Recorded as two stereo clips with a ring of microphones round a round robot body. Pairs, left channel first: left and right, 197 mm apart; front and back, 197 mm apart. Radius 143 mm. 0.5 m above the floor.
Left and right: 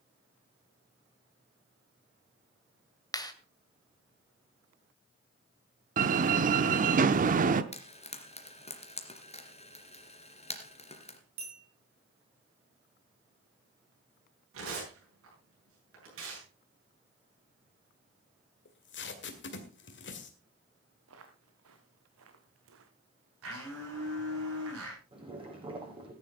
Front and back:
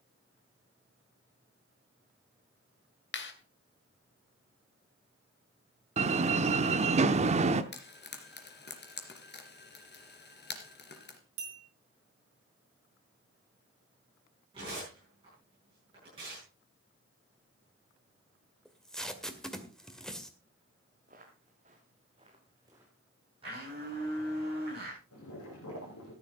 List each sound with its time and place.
3.1 s a clap: 20° left, 2 m
6.0 s a door slam: 130° right, 0.7 m
7.7 s frying: 30° left, 3 m
11.4 s a bell: 145° right, 5 m
14.5 s tearing paper: 110° right, 9 m
18.6 s tape being pulled: 85° left, 2 m
21.1 s footsteps: 115° right, 2.5 m; by 22.9 s 100° right, 1.6 m
23.4 s a blender: 110° right, 7.5 m
25.1 s boiling: 25° right, 6.5 m